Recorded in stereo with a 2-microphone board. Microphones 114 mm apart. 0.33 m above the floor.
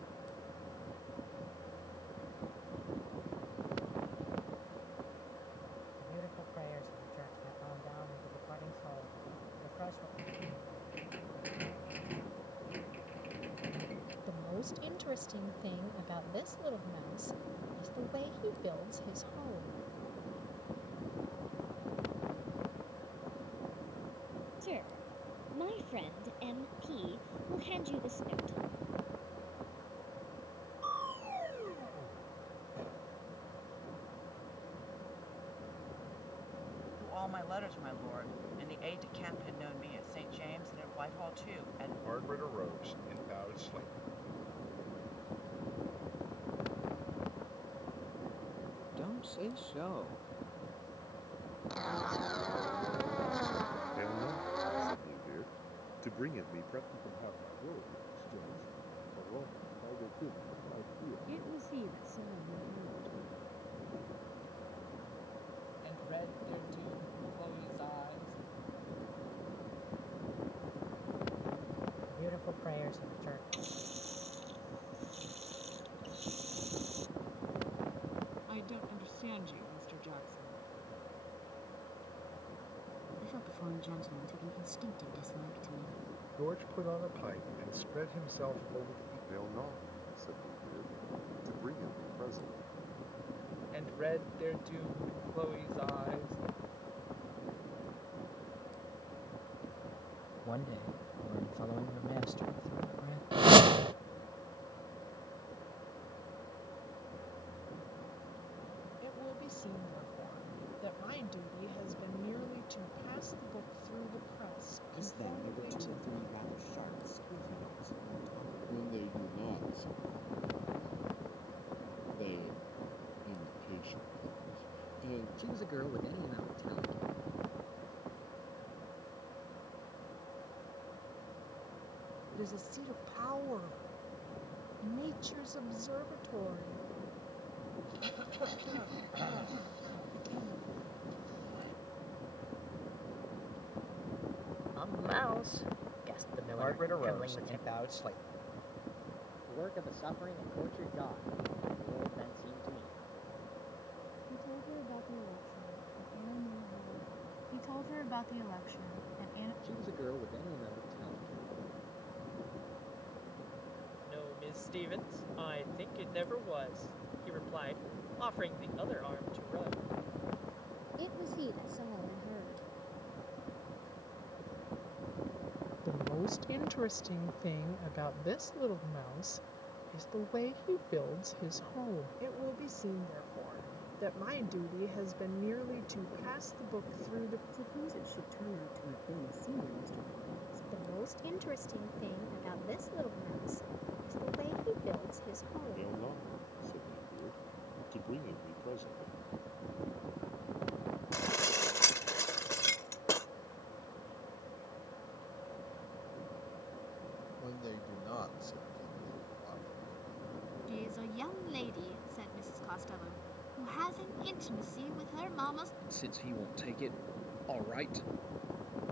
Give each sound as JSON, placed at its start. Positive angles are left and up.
{"t": 6.0, "sound": "a man speaking", "side_deg": 25}
{"t": 10.2, "sound": "a rattle", "side_deg": -15}
{"t": 14.3, "sound": "a woman speaking", "side_deg": -40}
{"t": 24.6, "sound": "a woman speaking", "side_deg": -60}
{"t": 30.8, "sound": "crushing", "side_deg": -20}
{"t": 37.0, "sound": "a woman speaking", "side_deg": -5}
{"t": 42.0, "sound": "a man speaking", "side_deg": -5}
{"t": 48.8, "sound": "a man speaking", "side_deg": -5}
{"t": 51.7, "sound": "a zipper", "side_deg": 5}
{"t": 54.0, "sound": "a man speaking", "side_deg": 25}
{"t": 56.9, "sound": "a man speaking", "side_deg": 65}
{"t": 61.3, "sound": "a woman speaking", "side_deg": -70}
{"t": 65.8, "sound": "a woman speaking", "side_deg": 50}
{"t": 72.1, "sound": "a man speaking", "side_deg": 30}
{"t": 73.5, "sound": "a running tap", "side_deg": -65}
{"t": 78.5, "sound": "a woman speaking", "side_deg": -55}
{"t": 83.2, "sound": "a woman speaking", "side_deg": -10}
{"t": 86.4, "sound": "a man speaking", "side_deg": -15}
{"t": 89.3, "sound": "a man speaking", "side_deg": -20}
{"t": 93.7, "sound": "a woman speaking", "side_deg": -10}
{"t": 100.4, "sound": "a man speaking", "side_deg": 35}
{"t": 103.3, "sound": "a whoosh", "side_deg": -45}
{"t": 109.0, "sound": "a woman speaking", "side_deg": 45}
{"t": 115.0, "sound": "a man speaking", "side_deg": 55}
{"t": 118.7, "sound": "a man speaking", "side_deg": 50}
{"t": 125.4, "sound": "a man speaking", "side_deg": 35}
{"t": 132.3, "sound": "a woman speaking", "side_deg": -35}
{"t": 137.9, "sound": "throat clearing", "side_deg": -45}
{"t": 144.8, "sound": "a man speaking", "side_deg": -10}
{"t": 146.6, "sound": "a man speaking", "side_deg": 35}
{"t": 149.5, "sound": "a man speaking", "side_deg": 10}
{"t": 154.3, "sound": "a woman speaking", "side_deg": 75}
{"t": 157.5, "sound": "a woman speaking", "side_deg": 20}
{"t": 159.6, "sound": "a man speaking", "side_deg": 0}
{"t": 164.1, "sound": "a woman speaking", "side_deg": 5}
{"t": 171.0, "sound": "a woman speaking", "side_deg": -35}
{"t": 175.8, "sound": "a woman speaking", "side_deg": 30}
{"t": 182.2, "sound": "a woman speaking", "side_deg": -30}
{"t": 187.5, "sound": "a woman speaking", "side_deg": 20}
{"t": 190.7, "sound": "a woman speaking", "side_deg": 20}
{"t": 195.8, "sound": "a man speaking", "side_deg": 80}
{"t": 201.1, "sound": "dishes clattering", "side_deg": 25}
{"t": 207.4, "sound": "a man speaking", "side_deg": 35}
{"t": 210.7, "sound": "a woman speaking", "side_deg": 0}
{"t": 215.8, "sound": "a man speaking", "side_deg": 10}